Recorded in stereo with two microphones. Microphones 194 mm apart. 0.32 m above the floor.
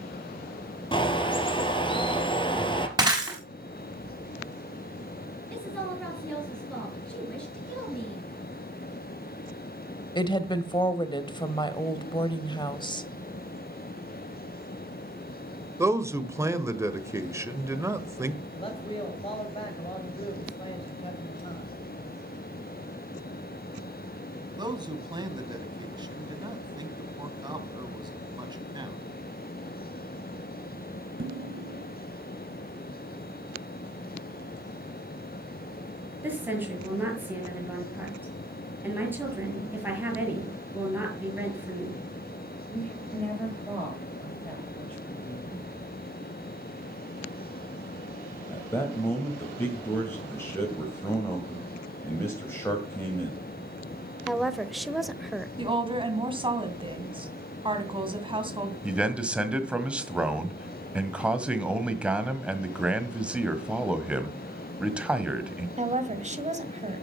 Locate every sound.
0.9 s a bird: 25° left (ahead or behind), 1.7 m
3.0 s breaking glass: 20° right (ahead or behind), 5.5 m
5.5 s a woman speaking: 5° left (ahead or behind), 6.5 m
10.2 s a woman speaking: 20° left (ahead or behind), 1.3 m
15.8 s a man speaking: 15° right (ahead or behind), 1.2 m
18.6 s a man speaking: 25° left (ahead or behind), 2.0 m
24.6 s a man speaking: 20° right (ahead or behind), 2.0 m
31.2 s dishes clattering: 70° right (ahead or behind), 3 m
36.2 s a woman speaking: 10° right (ahead or behind), 6.5 m
42.7 s a woman speaking: 10° left (ahead or behind), 8 m
48.5 s a man speaking: 10° left (ahead or behind), 2 m
54.3 s a woman speaking: centre (ahead or behind), 0.9 m
55.6 s a woman speaking: 25° right (ahead or behind), 2.5 m
58.8 s a man speaking: 5° right (ahead or behind), 1.7 m
65.8 s a woman speaking: 35° right (ahead or behind), 1.6 m